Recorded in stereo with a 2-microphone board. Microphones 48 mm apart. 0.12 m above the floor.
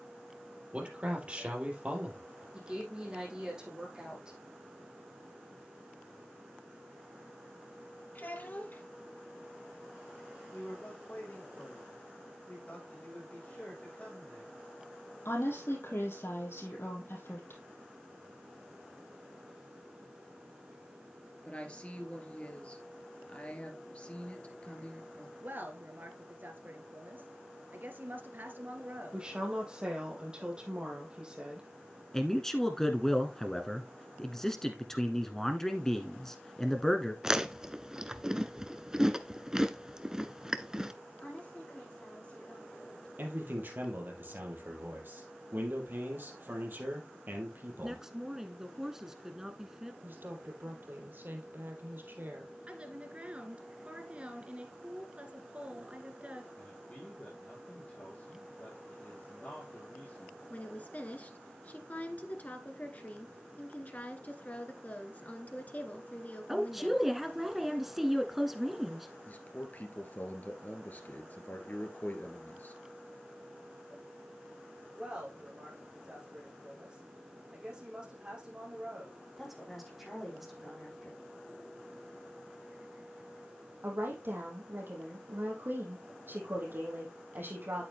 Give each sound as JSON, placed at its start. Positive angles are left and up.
{"t": 0.7, "sound": "a man speaking", "side_deg": -30, "distance_m": 4.0}
{"t": 2.5, "sound": "a woman speaking", "side_deg": -20, "distance_m": 5.0}
{"t": 8.2, "sound": "a child speaking", "side_deg": 45, "distance_m": 1.9}
{"t": 10.5, "sound": "a man speaking", "side_deg": 30, "distance_m": 6.5}
{"t": 15.2, "sound": "a woman speaking", "side_deg": 65, "distance_m": 3.5}
{"t": 21.4, "sound": "a woman speaking", "side_deg": 30, "distance_m": 2.5}
{"t": 25.4, "sound": "a woman speaking", "side_deg": -50, "distance_m": 1.8}
{"t": 29.1, "sound": "a woman speaking", "side_deg": -20, "distance_m": 3.5}
{"t": 32.1, "sound": "a man speaking", "side_deg": 10, "distance_m": 1.1}
{"t": 37.2, "sound": "chewing", "side_deg": -15, "distance_m": 0.6}
{"t": 41.2, "sound": "a woman speaking", "side_deg": 25, "distance_m": 7.0}
{"t": 43.2, "sound": "a man speaking", "side_deg": -50, "distance_m": 3.0}
{"t": 47.8, "sound": "a woman speaking", "side_deg": -10, "distance_m": 1.0}
{"t": 50.0, "sound": "a woman speaking", "side_deg": -50, "distance_m": 2.5}
{"t": 52.7, "sound": "a woman speaking", "side_deg": -30, "distance_m": 1.8}
{"t": 56.6, "sound": "a man speaking", "side_deg": 35, "distance_m": 5.5}
{"t": 60.5, "sound": "a woman speaking", "side_deg": 40, "distance_m": 1.5}
{"t": 66.5, "sound": "a woman speaking", "side_deg": -5, "distance_m": 1.1}
{"t": 69.2, "sound": "a man speaking", "side_deg": 40, "distance_m": 2.0}
{"t": 75.0, "sound": "a woman speaking", "side_deg": -20, "distance_m": 6.0}
{"t": 79.4, "sound": "a woman speaking", "side_deg": -5, "distance_m": 5.5}
{"t": 83.8, "sound": "a woman speaking", "side_deg": -55, "distance_m": 4.0}